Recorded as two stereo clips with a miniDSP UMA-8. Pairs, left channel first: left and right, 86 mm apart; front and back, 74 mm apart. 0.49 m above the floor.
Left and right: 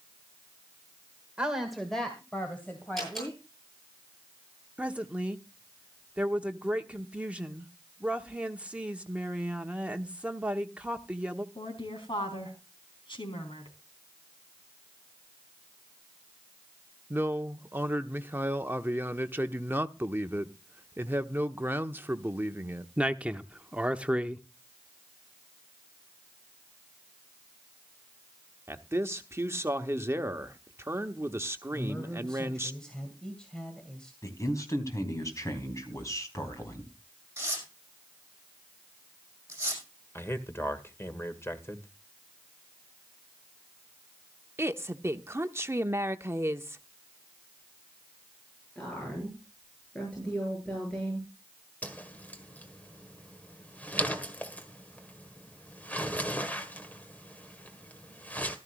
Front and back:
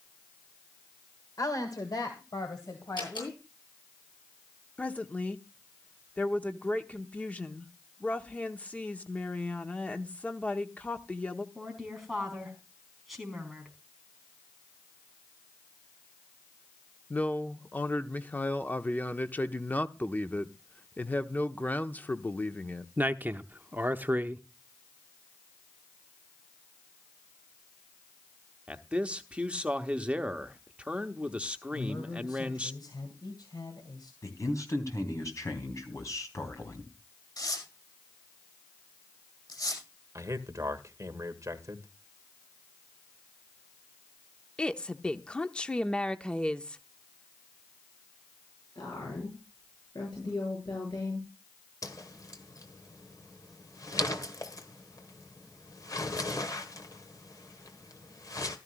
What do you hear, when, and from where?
1.4 s a woman speaking: 15° right, 1.7 m; by 3.4 s 30° left, 3.5 m
3.0 s a door slam: straight ahead, 9 m
4.8 s a woman speaking: 35° right, 1.1 m
11.6 s a woman speaking: 90° left, 4 m
17.1 s a man speaking: 45° right, 0.8 m
23.0 s a man speaking: 150° right, 0.8 m
28.7 s a man speaking: 120° right, 1.0 m
31.7 s a man speaking: 10° left, 2.5 m
34.2 s a man speaking: 40° left, 4 m
37.4 s tearing paper: 30° right, 5.5 m
40.1 s a man speaking: 145° left, 1.5 m
44.6 s a woman speaking: 65° right, 0.8 m
48.8 s a woman speaking: 10° left, 7.5 m
51.8 s a whoosh: 20° left, 1.8 m